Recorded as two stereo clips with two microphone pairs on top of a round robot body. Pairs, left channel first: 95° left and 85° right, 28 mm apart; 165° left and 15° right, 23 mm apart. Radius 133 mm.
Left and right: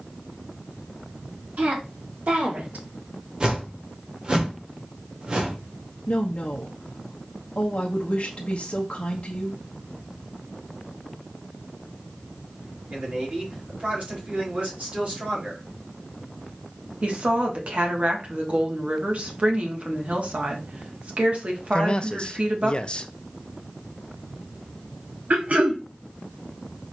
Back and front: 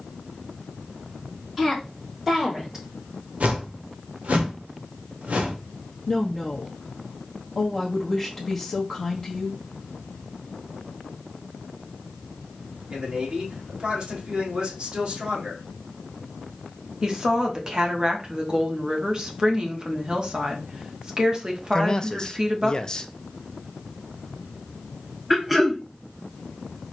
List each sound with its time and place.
1.6 s a woman speaking: 90° right, 3 m; by 2.9 s 75° right, 3.5 m
3.4 s a whoosh: 25° right, 1.2 m
6.1 s a woman speaking: 80° left, 1.0 m
12.9 s a man speaking: 50° right, 3 m
17.0 s a woman speaking: 60° right, 1.7 m
21.7 s a man speaking: 110° left, 0.7 m
25.3 s throat clearing: 95° right, 1.3 m